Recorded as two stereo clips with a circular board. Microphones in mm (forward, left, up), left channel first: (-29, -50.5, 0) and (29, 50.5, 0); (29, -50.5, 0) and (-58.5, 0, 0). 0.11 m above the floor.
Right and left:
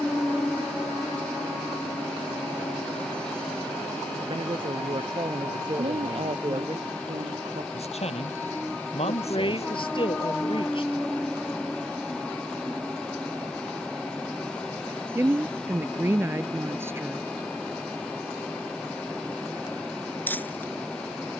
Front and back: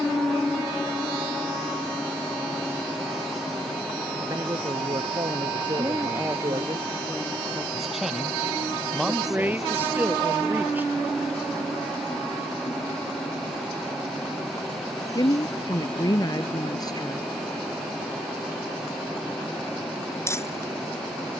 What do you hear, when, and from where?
4.3 s a man speaking: 100° left; by 6.8 s 115° left
5.8 s a woman speaking: 85° left
7.7 s a man speaking: 120° right
9.1 s a woman speaking: 140° right
15.2 s a woman speaking: straight ahead
20.3 s crumpling: 60° right